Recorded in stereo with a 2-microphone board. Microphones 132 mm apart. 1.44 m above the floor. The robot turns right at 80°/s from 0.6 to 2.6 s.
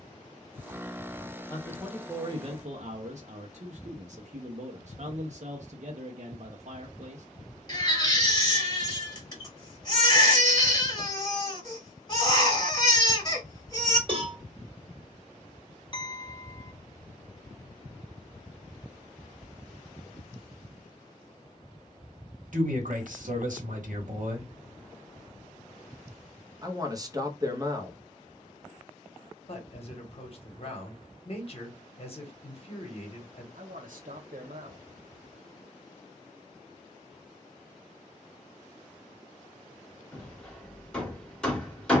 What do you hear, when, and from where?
1.5 s a man speaking: 155° left, 0.5 m; by 7.2 s 120° right, 0.5 m
7.7 s a baby crying: 30° left (ahead or behind), 1.1 m
14.1 s a cowbell: 35° right (ahead or behind), 1.3 m
15.9 s a clink: 35° left (ahead or behind), 0.6 m
22.5 s a man speaking: 70° right (ahead or behind), 1.0 m
26.6 s a man speaking: 25° right (ahead or behind), 0.7 m
29.5 s a man speaking: 45° left (ahead or behind), 1.1 m
33.5 s a man speaking: 75° right (ahead or behind), 1.0 m
40.1 s hammering: 10° left (ahead or behind), 1.0 m